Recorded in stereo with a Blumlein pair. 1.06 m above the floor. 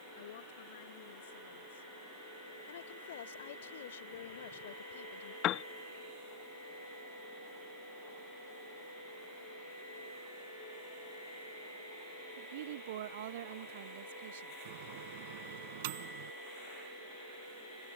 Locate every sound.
0.1 s a woman speaking: 60° left
2.7 s a woman speaking: 60° left
5.4 s a piano: 35° left
12.4 s a woman speaking: 55° right
14.7 s a microwave: 50° right